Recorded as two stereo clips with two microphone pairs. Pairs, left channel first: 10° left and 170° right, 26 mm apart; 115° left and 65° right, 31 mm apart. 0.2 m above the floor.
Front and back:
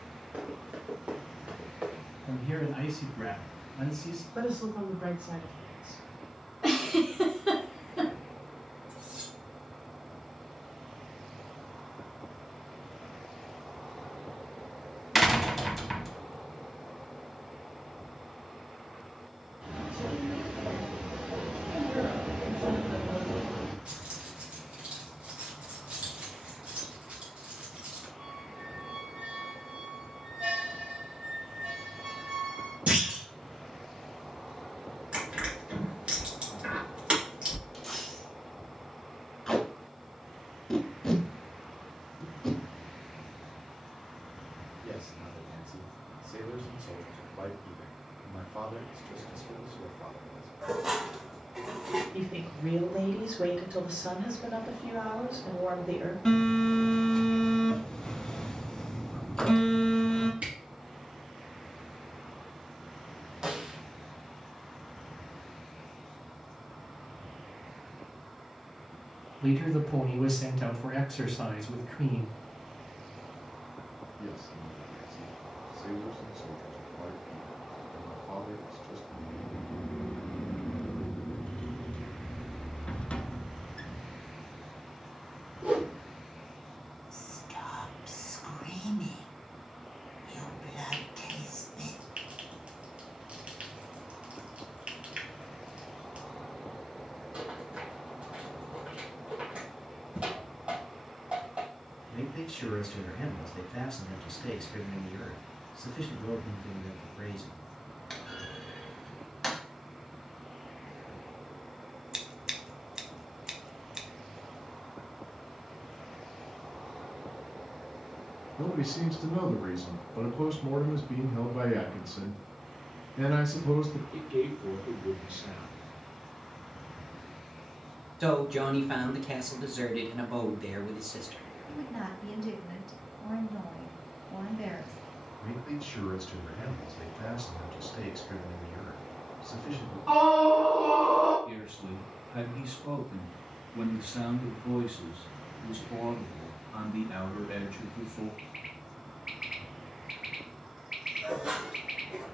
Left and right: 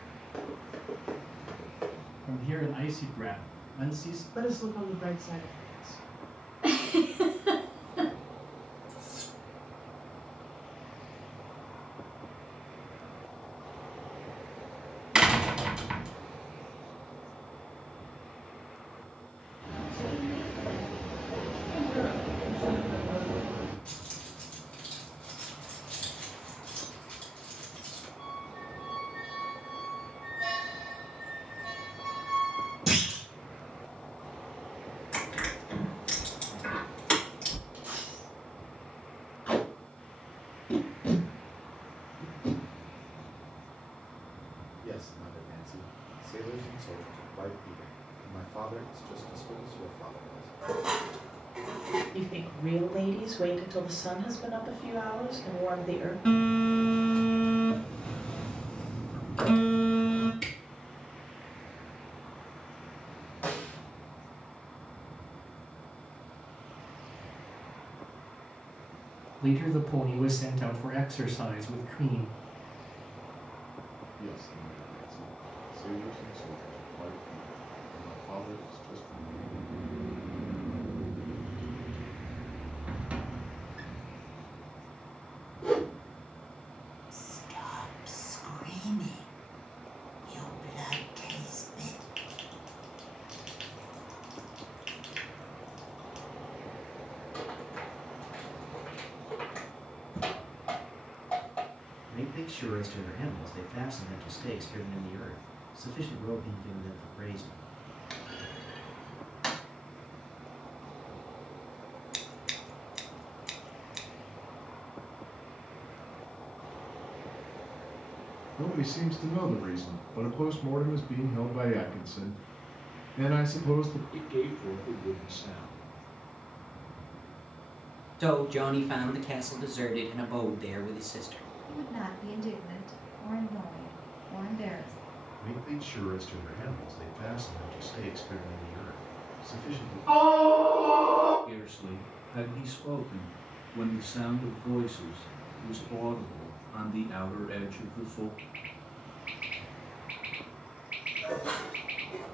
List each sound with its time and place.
0.3 s running footsteps: straight behind, 2.5 m; by 2.0 s 155° right, 2 m
2.3 s a man speaking: 70° left, 1.1 m
4.3 s a woman speaking: straight behind, 2.5 m
6.6 s a giggle: 95° right, 2 m
8.9 s cutlery clinking: 145° right, 2.5 m
15.2 s a door slam: 90° right, 0.9 m
19.6 s footsteps: 155° left, 2.5 m; by 23.8 s 85° right, 1.0 m
23.9 s keys jangling: 165° left, 2.5 m
28.2 s a squeak: 135° right, 2.5 m
32.9 s a clunk: 155° right, 3 m
35.1 s crushing: 160° left, 2.5 m
37.7 s a dropped coin: 75° right, 1.2 m
39.5 s tape being pulled: 90° left, 1.3 m
44.8 s a man speaking: 150° right, 3 m
50.6 s dishes clattering: 115° right, 0.7 m
52.1 s a woman speaking: 155° right, 3 m
56.2 s a phone buzzing: 70° left, 1.0 m
60.4 s a camera shutter: 170° right, 3 m
63.4 s a snare drum: 130° left, 1.1 m
69.4 s a man speaking: 90° left, 1.2 m
74.2 s a man speaking: 135° left, 1.4 m
79.1 s a sliding door: 25° right, 0.5 m
85.6 s a whoosh: 175° left, 3 m
87.1 s whispering: 55° left, 1.3 m
90.9 s frying: 135° right, 1.0 m
97.3 s a rattle: 160° left, 3 m
102.1 s a man speaking: 55° left, 1.8 m
108.1 s a clunk: 85° left, 1.1 m
112.1 s scissors: 135° right, 0.6 m
118.6 s a man speaking: 125° left, 1.4 m
124.1 s a man speaking: straight behind, 3 m
128.2 s a man speaking: 145° right, 1.1 m
131.7 s a woman speaking: 100° left, 1.0 m
135.4 s a man speaking: 65° left, 1.7 m
140.1 s a scream: 90° right, 2.5 m
141.4 s a man speaking: 170° left, 1.9 m
148.4 s a bird: 105° right, 1.2 m
151.2 s dishes clattering: 155° left, 1.8 m